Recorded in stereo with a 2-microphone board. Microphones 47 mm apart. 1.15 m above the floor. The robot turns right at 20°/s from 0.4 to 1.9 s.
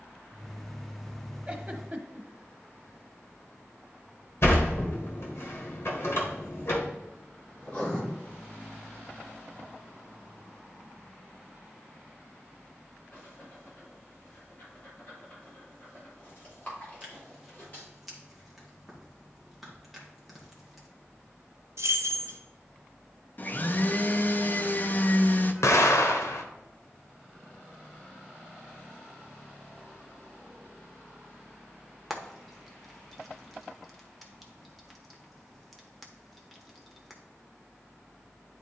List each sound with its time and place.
1.5 s a giggle: 30° right (ahead or behind), 1.0 m; by 2.3 s 40° right (ahead or behind), 1.0 m
4.4 s a sliding door: 55° left (ahead or behind), 1.6 m
7.6 s writing: 25° left (ahead or behind), 2 m
13.1 s breathing: 35° left (ahead or behind), 3 m
17.0 s tearing paper: centre (ahead or behind), 1.8 m
21.8 s keys jangling: 65° right (ahead or behind), 0.8 m
23.4 s a blender: 40° left (ahead or behind), 0.5 m
25.6 s an explosion: 80° left, 0.9 m
32.1 s frying: 5° left (ahead or behind), 1.0 m